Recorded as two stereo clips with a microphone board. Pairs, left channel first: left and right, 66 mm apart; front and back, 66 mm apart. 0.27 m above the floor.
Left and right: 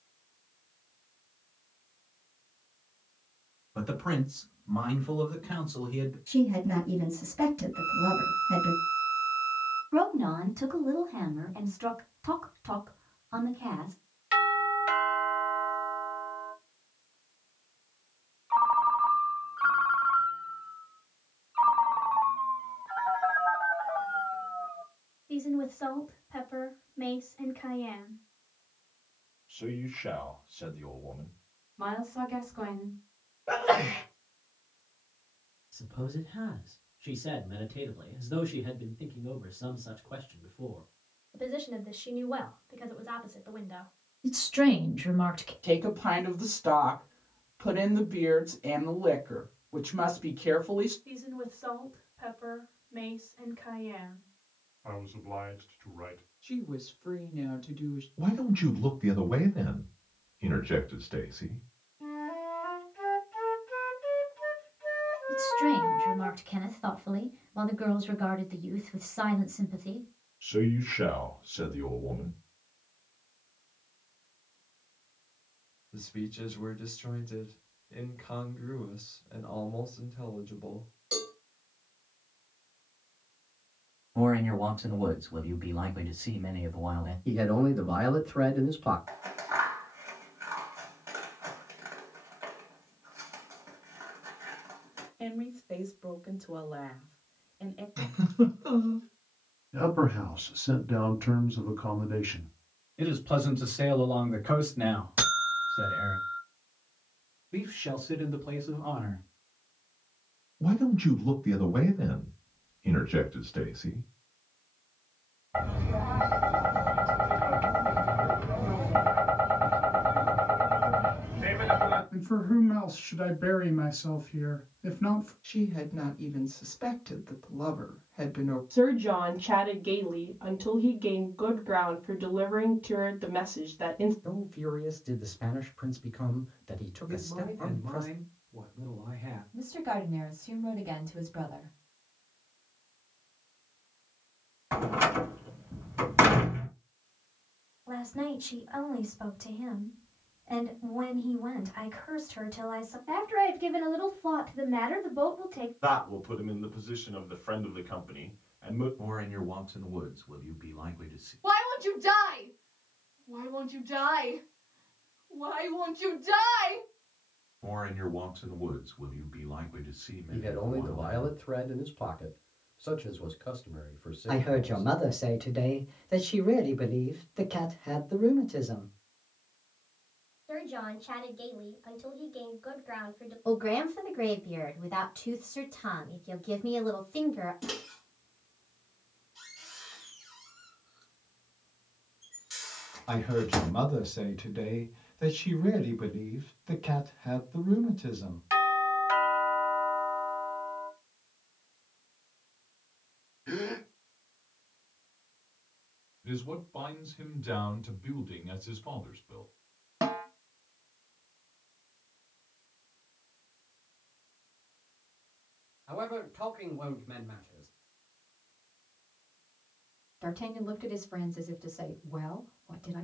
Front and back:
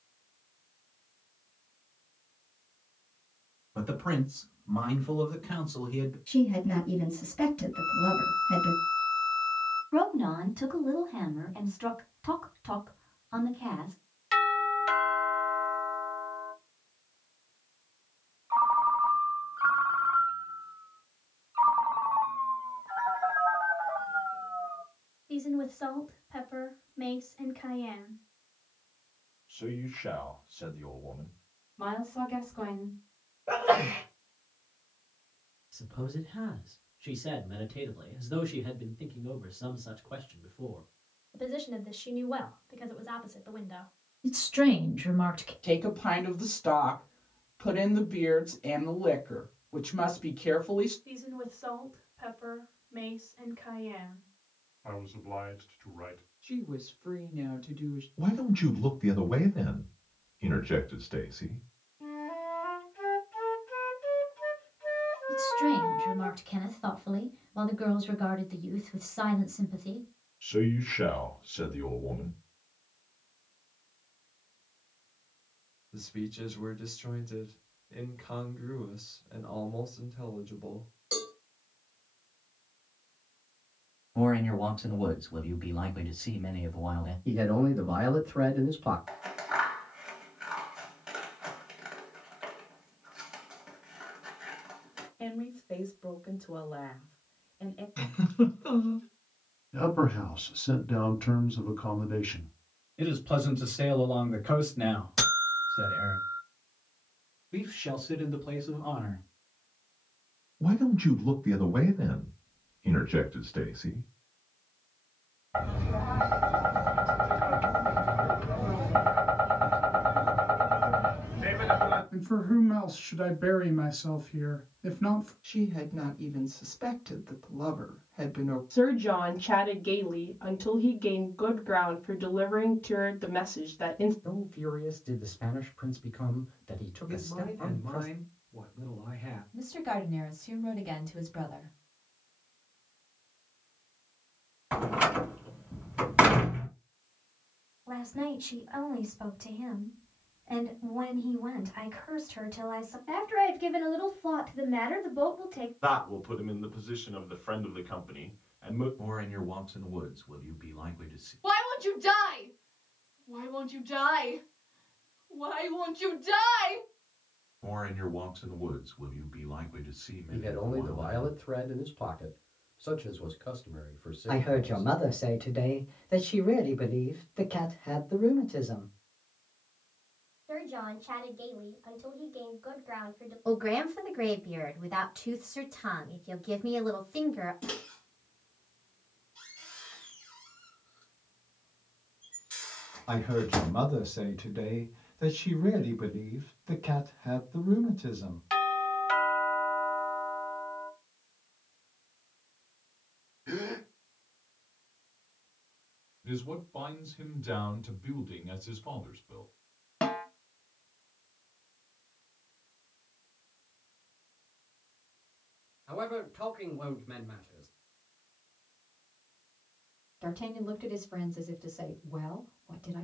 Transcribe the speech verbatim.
But the prince, mindful of the counsel he had... She had not even suspected that the lover had been... Grognon took a little hammer and struck tock tock on the cask. Season with salt, pepper, mace, and cayenne. So you shall, said the old woman. Miles saw Gascoigne. Suppose it has, she said meditatively, as though she had been thinking over some such question before. The position of this she knew well, because it was opposite the window. It's strange, remarked Kate. Take a pint of the stock, put in the beards and the liquor, which must be carefully seasoned with salt, pepper, mace, and cayenne. I was obliged to write. She was free now to do as... Why don't you look the other way, then? Interjected Stacy. It's strange, remarked Kenneth thoughtfully, while the girls regarded the youth with silent sympathy. So you shall, said the old woman. The speeches were disjointed, incongruous, and almost intelligible. Or in your walks in the woods will you be likely to see many of the wild animals? He had only the violet thread in his pocket. Henry's face broke into a laugh. And the Upper House sent down terms of accommodation. It is pleasant to sail along the coast now, said Aaron. Leaf shall sit in the place of honor. Why don't you look the other way, then? Interjected Stacy. And for whom else should I bury myself here, if not for... She had not even suspected that the lover had been over... Sir John chatted gaily until he gained good ground for delivering to her the message that... So furious did the Spanish prince become that he took his a step and mine what little I have. Mister Gardiner soon wrote again to his brother. Last night she only spoke to him, and when he went I cursed her till I saw... After I have given a little thought to the matter, the boat will take... That will put him in the position of the friend of the company, and mo... Or in your walks in the woods will you be likely to see... Why won't you die? Why won't you die? Why won't you die? Or in your walks in the woods will you be likely to see many... He had only the violet thread in his pocket, such as was customary for... I heard your mother say today that she really believed the cat had the rheumatism. Sir John chatted gaily until he gained good ground for... Well, Graham for the greybeard, without tooths or tongue, if you'll give me a little finger... I heard your mother say today that she really believed the cat had the rheumatism. It is what binds him down to building as his fathers built. However, talking won't mend matters. D'Artagnan looked at his friends as if to say, well, what did I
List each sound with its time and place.
3.8 s a man speaking: 170° right, 1.5 m; by 6.2 s 55° right, 1.4 m
6.3 s a woman speaking: 70° right, 1.9 m
7.7 s a violin: 80° right, 1.1 m
9.9 s a woman speaking: 115° right, 1.6 m
14.3 s a doorbell: 85° right, 1.3 m
18.5 s a ringtone: 165° right, 0.5 m
25.3 s a woman speaking: 70° left, 1.0 m
29.5 s a man speaking: 130° right, 1.5 m
31.8 s a woman speaking: 30° right, 1.6 m
33.5 s a sneeze: 160° right, 1.5 m
35.7 s a man speaking: 115° right, 1.4 m
41.3 s a woman speaking: 80° right, 0.9 m
44.2 s a woman speaking: 155° right, 0.9 m
45.6 s a woman speaking: 65° right, 1.2 m
51.0 s a woman speaking: 135° right, 1.6 m
54.8 s a man speaking: 110° right, 1.7 m
56.4 s a woman speaking: 165° left, 1.3 m
58.2 s a man speaking: 70° right, 1.1 m
62.0 s a flute: 35° left, 1.3 m
65.3 s a woman speaking: 95° right, 1.0 m
70.4 s a man speaking: 65° right, 1.7 m
75.9 s a man speaking: 105° left, 0.9 m
81.1 s a cowbell: 145° right, 1.5 m
84.2 s a man speaking: 65° right, 1.1 m
87.2 s a man speaking: 170° right, 1.1 m
89.1 s scissors: 105° right, 0.7 m
95.2 s a woman speaking: 25° right, 0.9 m
98.0 s a giggle: 65° right, 0.8 m
99.7 s a man speaking: 60° right, 1.4 m
103.0 s a man speaking: 130° right, 1.5 m
105.2 s a buzzer: 85° right, 1.4 m
107.5 s a man speaking: 120° right, 1.9 m
110.6 s a man speaking: 150° right, 0.9 m
115.5 s tapping: 130° right, 1.8 m
122.1 s a man speaking: 95° left, 1.2 m
125.4 s a woman speaking: 130° left, 1.0 m
128.7 s a woman speaking: 50° right, 1.2 m
134.2 s a man speaking: 5° left, 0.9 m
137.1 s a man speaking: 85° right, 1.9 m
139.5 s a woman speaking: 85° right, 1.8 m
144.7 s a door slam: 120° right, 1.3 m
147.9 s a woman speaking: 135° right, 1.9 m
153.1 s a woman speaking: 120° right, 1.8 m
155.8 s a man speaking: 120° right, 1.7 m
159.0 s a man speaking: 80° right, 1.3 m
161.4 s a shout: 85° right, 1.4 m
167.6 s a man speaking: 80° right, 1.5 m
170.3 s a man speaking: 45° left, 1.0 m
174.3 s a man speaking: 20° right, 0.9 m
180.5 s a woman speaking: 170° left, 1.4 m
183.4 s a woman speaking: 120° left, 1.3 m
187.6 s a microwave: 5° right, 0.8 m
193.1 s a man speaking: 165° right, 1.2 m
198.5 s a doorbell: 80° right, 1.6 m
203.5 s a gasp: 150° left, 0.9 m
206.2 s a man speaking: 145° right, 1.9 m
210.0 s a snare drum: 75° right, 0.6 m
215.9 s a man speaking: 105° right, 1.7 m
220.2 s a woman speaking: 140° right, 1.7 m